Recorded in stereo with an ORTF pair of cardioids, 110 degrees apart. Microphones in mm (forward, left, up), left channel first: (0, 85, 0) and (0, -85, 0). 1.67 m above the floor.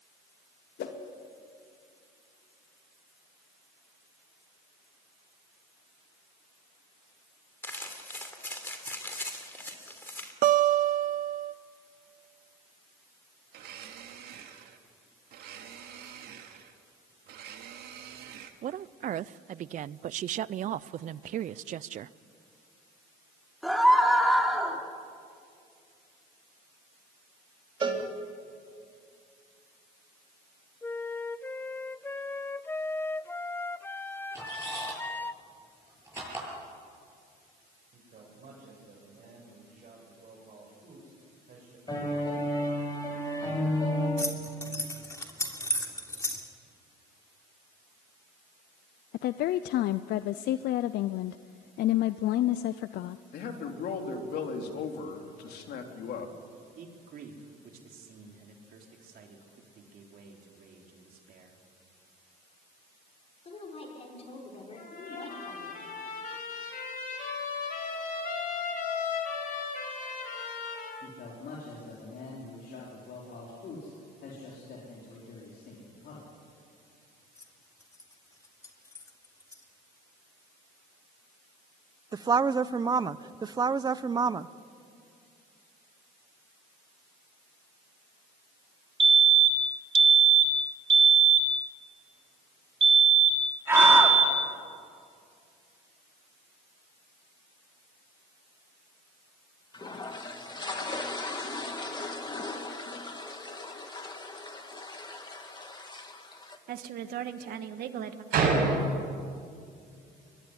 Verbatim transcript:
What on earth? I began, but she shut me off with an imperious gesture. At that very time, Fred was safely out of England, and in my blindness I forgot. They have to roll their willies over to snap you up. Deep grief, which the scene had at first excited, quickly gave way to rage and despair. Snow White had told the river who went from it. He felt much as though the man who shot the twelve-hour goose has just stepped into a very stinking puddle. The flowers are for Mama. The flowers are for Mama. As to resorting to any legal advice.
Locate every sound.
0.8 s a whoosh: 65° left, 2.5 m
7.6 s crumpling: 15° left, 3.5 m
10.4 s a guitar: 50° right, 0.5 m
13.5 s a blender: 70° right, 2 m
18.6 s a woman speaking: 50° right, 0.6 m
23.6 s a scream: straight ahead, 4 m
27.8 s a cowbell: 30° right, 3 m
30.8 s a flute: 10° left, 0.6 m
34.4 s a squeak: 15° right, 8.5 m
37.9 s a man speaking: 50° right, 6.5 m
41.9 s a piano: 20° left, 10 m
44.2 s keys jangling: 20° left, 3 m
49.1 s a woman speaking: 70° left, 0.6 m
53.3 s a man speaking: 65° left, 3.5 m
56.8 s a man speaking: 55° right, 4 m
63.5 s a woman speaking: 35° left, 6 m
64.8 s a trumpet: 55° left, 6 m
71.0 s a man speaking: 60° left, 5 m
77.3 s keys jangling: 20° left, 2.5 m
82.1 s a woman speaking: 25° right, 0.8 m
89.0 s a fire alarm: 30° right, 1.8 m
93.7 s a scream: 15° right, 4 m
99.7 s a toilet flushing: 25° left, 2 m
106.7 s a woman speaking: 65° right, 1.8 m
108.3 s a door slam: 60° right, 6.5 m